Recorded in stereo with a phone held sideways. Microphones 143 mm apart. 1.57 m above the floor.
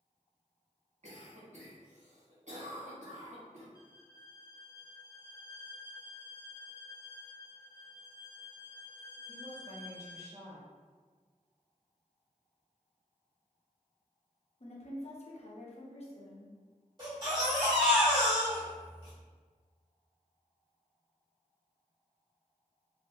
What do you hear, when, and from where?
1.0 s a cough: 55° right (ahead or behind), 1.0 m
3.8 s a violin: 25° left (ahead or behind), 0.5 m
9.3 s a woman speaking: 50° right (ahead or behind), 0.8 m
14.6 s a woman speaking: 50° left (ahead or behind), 0.6 m
17.0 s a baby crying: 35° right (ahead or behind), 1.3 m